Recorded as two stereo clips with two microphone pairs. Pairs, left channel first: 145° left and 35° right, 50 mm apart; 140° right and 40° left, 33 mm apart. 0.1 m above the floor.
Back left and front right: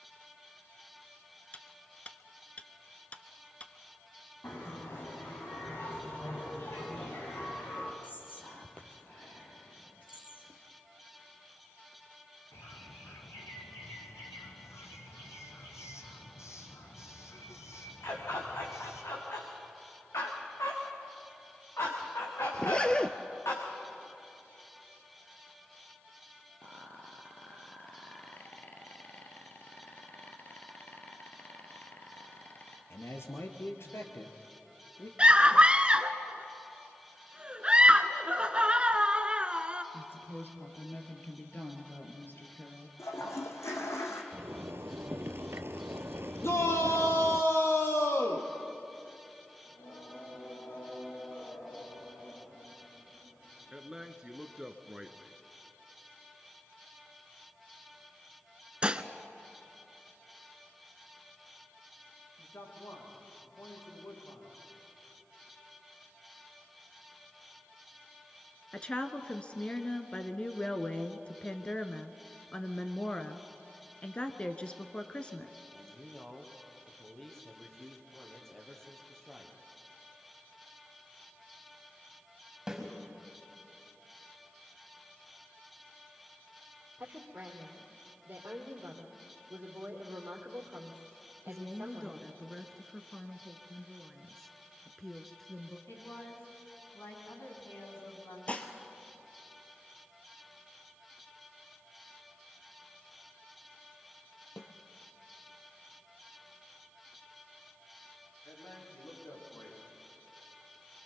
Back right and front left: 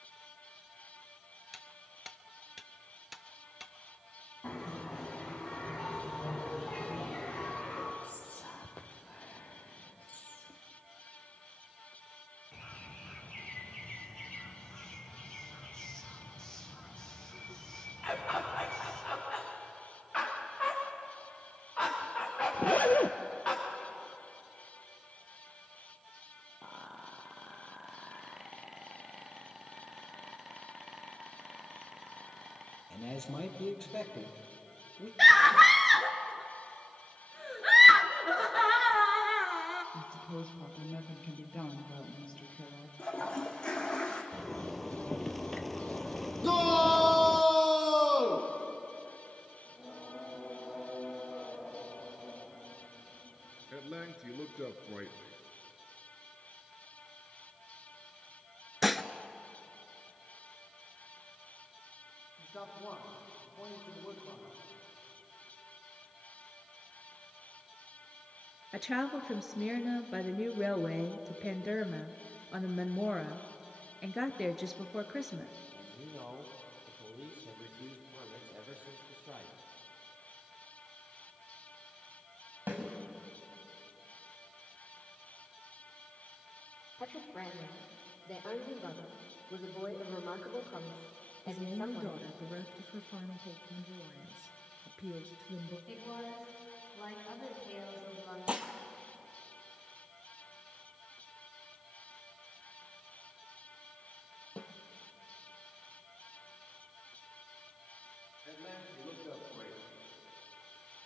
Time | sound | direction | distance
1.5 | cutlery clinking | 125° left | 1.0 m
4.4 | a bell | 175° right | 7.5 m
8.0 | whispering | 170° right | 3 m
12.5 | a bird | 150° left | 2.5 m
18.0 | a dog barking | 155° left | 5 m
22.5 | a zipper | 150° right | 1.0 m
26.6 | a rattle | 110° left | 2.5 m
32.9 | a man speaking | 150° left | 2.5 m
35.2 | a scream | 50° right | 1.1 m
39.9 | a woman speaking | 175° left | 2.5 m
43.0 | a toilet flushing | 160° left | 3 m
44.3 | a zipper | 55° right | 0.6 m
46.4 | a shout | 135° left | 3.5 m
49.6 | singing | 130° left | 5 m
53.7 | a man speaking | 20° left | 1.1 m
58.8 | dishes clattering | 45° right | 0.8 m
62.4 | a man speaking | 165° left | 9.5 m
68.7 | a woman speaking | 115° left | 1.2 m
75.7 | a man speaking | 65° left | 3.5 m
82.7 | a snare drum | 50° left | 5.5 m
87.0 | a woman speaking | 75° right | 3 m
91.5 | a woman speaking | 70° left | 1.2 m
95.9 | a woman speaking | straight behind | 9 m
98.5 | dishes clattering | 90° left | 1.6 m
104.6 | a snare drum | 175° left | 1.8 m
108.5 | a man speaking | 150° left | 8 m